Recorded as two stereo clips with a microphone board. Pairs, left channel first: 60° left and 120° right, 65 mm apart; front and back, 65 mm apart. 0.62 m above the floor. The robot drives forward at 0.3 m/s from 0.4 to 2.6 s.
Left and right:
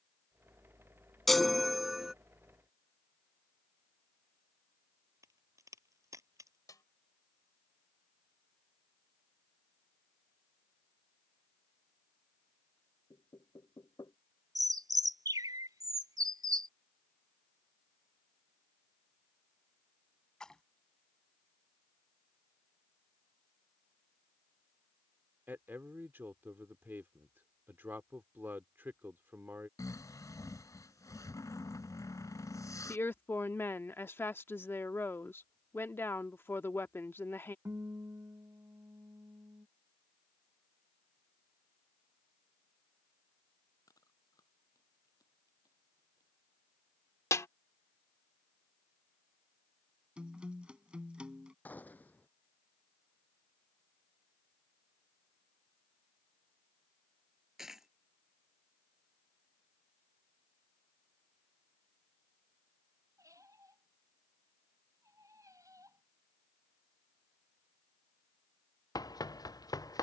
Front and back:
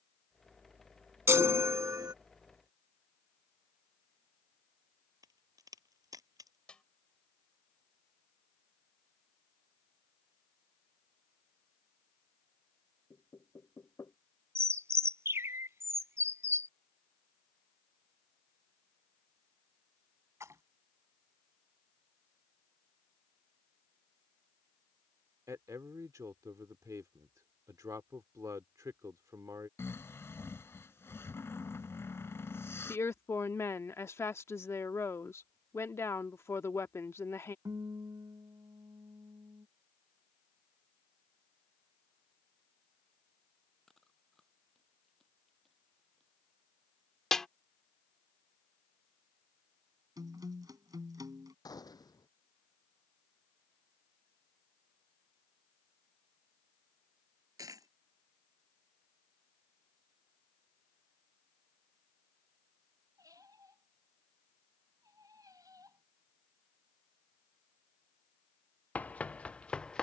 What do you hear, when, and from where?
1.3 s a chime: 145° left; by 2.1 s 155° left
5.2 s a crack: 155° right
6.7 s a snare drum: 75° left
13.1 s knocking: 45° left
14.6 s a bird: 135° right
20.4 s a splash: 140° left
25.5 s a man speaking: 170° right
29.8 s snoring: 45° left
32.9 s a woman speaking: 25° left
37.6 s a guitar: 165° right
43.9 s chewing: 85° left
47.3 s a snare drum: 80° left
50.2 s a guitar: 165° left
51.6 s a gunshot: 5° right
57.6 s a dropped coin: 155° left
63.2 s a squeak: 155° right
69.0 s running footsteps: 65° left; by 70.0 s 75° left